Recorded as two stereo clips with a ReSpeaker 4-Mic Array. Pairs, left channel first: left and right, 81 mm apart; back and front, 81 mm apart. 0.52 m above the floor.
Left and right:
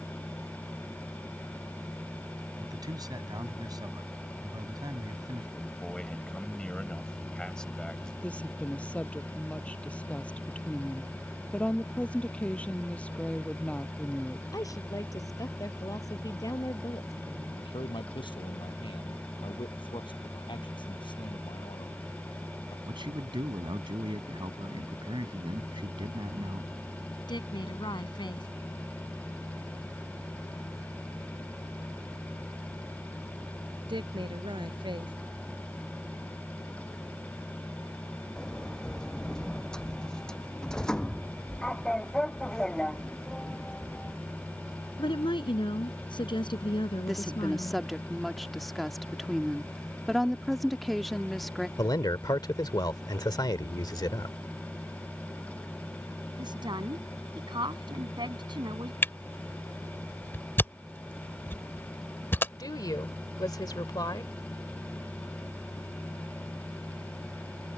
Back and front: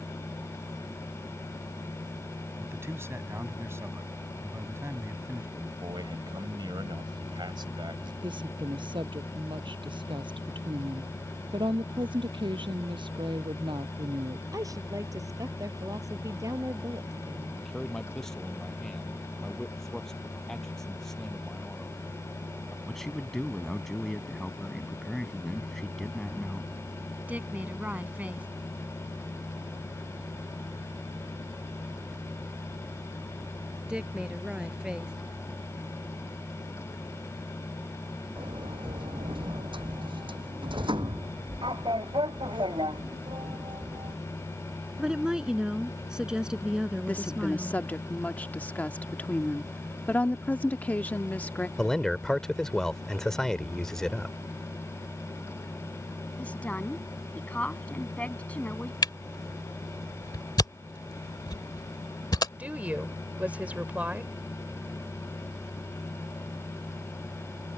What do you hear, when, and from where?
2.6 s a man speaking: 60° right
5.6 s a man speaking: 10° left
8.2 s a woman speaking: 15° left
14.5 s a woman speaking: 45° left
17.6 s a man speaking: 95° left
22.9 s a man speaking: 95° right
27.3 s a woman speaking: 70° left
33.9 s a woman speaking: 80° right
38.4 s a sliding door: 10° left
45.0 s a woman speaking: 80° left
47.1 s a woman speaking: straight behind
51.8 s a man speaking: 100° left
56.4 s a woman speaking: 105° right
59.0 s a camera shutter: 150° left
62.6 s a woman speaking: 70° left